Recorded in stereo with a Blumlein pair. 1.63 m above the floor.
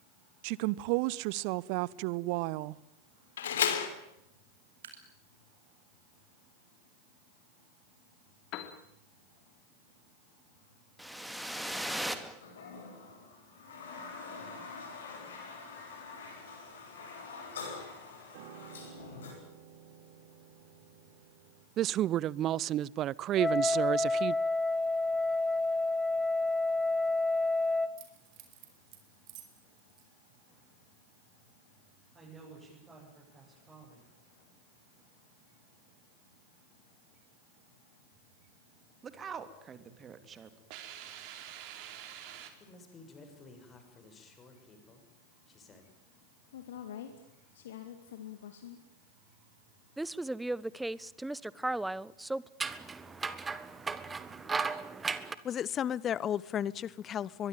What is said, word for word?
She composed herself after a while. This Hubert of Malsen is but a craven, sir, as if he... I know what she thought of her past folly. Look out, cried the parrot sharp. It must be dreadfully hot for the shore people, she said. Was it all right? She added, suddenly blushing. This was a view of the case to Mister Carlyle, so... Was it some of their old furniture from California?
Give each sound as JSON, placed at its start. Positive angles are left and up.
{"t": 0.4, "sound": "a woman speaking", "azimuth_deg": -45, "distance_m": 0.8}
{"t": 3.4, "sound": "a door slam", "azimuth_deg": 60, "distance_m": 3.0}
{"t": 4.8, "sound": "dripping", "azimuth_deg": -60, "distance_m": 4.5}
{"t": 8.5, "sound": "a piano", "azimuth_deg": 40, "distance_m": 3.0}
{"t": 11.0, "sound": "a whoosh", "azimuth_deg": 0, "distance_m": 2.5}
{"t": 12.4, "sound": "a toilet flushing", "azimuth_deg": 60, "distance_m": 10.0}
{"t": 18.3, "sound": "a piano", "azimuth_deg": -50, "distance_m": 3.5}
{"t": 21.8, "sound": "a woman speaking", "azimuth_deg": -30, "distance_m": 0.6}
{"t": 23.4, "sound": "a flute", "azimuth_deg": 10, "distance_m": 2.5}
{"t": 28.0, "sound": "keys jangling", "azimuth_deg": -40, "distance_m": 5.0}
{"t": 32.1, "sound": "a woman speaking", "azimuth_deg": -15, "distance_m": 10.0}
{"t": 39.0, "sound": "a woman speaking", "azimuth_deg": -20, "distance_m": 3.0}
{"t": 40.7, "sound": "a hiss", "azimuth_deg": -45, "distance_m": 4.0}
{"t": 42.6, "sound": "a man speaking", "azimuth_deg": 20, "distance_m": 6.5}
{"t": 46.5, "sound": "a woman speaking", "azimuth_deg": 60, "distance_m": 2.5}
{"t": 50.0, "sound": "a woman speaking", "azimuth_deg": -5, "distance_m": 0.8}
{"t": 52.6, "sound": "scissors", "azimuth_deg": -15, "distance_m": 1.6}
{"t": 55.5, "sound": "a woman speaking", "azimuth_deg": 25, "distance_m": 0.9}